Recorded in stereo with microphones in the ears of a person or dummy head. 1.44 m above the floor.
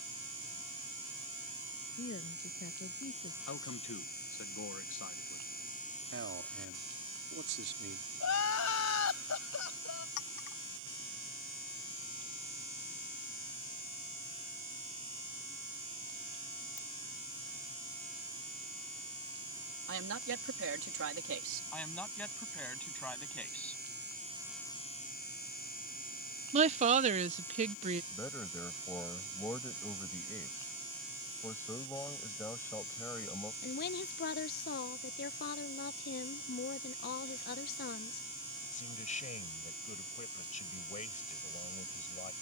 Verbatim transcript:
Here, Mister Petrothesis. I'll come too, said Gore excitedly. Hell, and what's this mean? I am not yet prepared to try the case. I am not yet prepared to try the case. My father is a pig breed. Better, therefore, lord it over the apes. For so long as thou shalt tarry among... And when his brothers saw that their father loved him more than all his other sons, it seemed a shame that good equipment should be wasted along with his life.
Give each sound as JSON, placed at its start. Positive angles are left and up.
{"t": 2.0, "sound": "a woman speaking", "side_deg": 40}
{"t": 3.5, "sound": "a man speaking", "side_deg": 60}
{"t": 6.1, "sound": "a man speaking", "side_deg": -55}
{"t": 8.2, "sound": "crying", "side_deg": 80}
{"t": 10.2, "sound": "a clink", "side_deg": 75}
{"t": 16.8, "sound": "a ringtone", "side_deg": 5}
{"t": 19.9, "sound": "a woman speaking", "side_deg": -65}
{"t": 21.7, "sound": "a woman speaking", "side_deg": 5}
{"t": 26.5, "sound": "a woman speaking", "side_deg": -35}
{"t": 28.1, "sound": "a man speaking", "side_deg": 10}
{"t": 33.6, "sound": "a woman speaking", "side_deg": 50}
{"t": 38.7, "sound": "a man speaking", "side_deg": 35}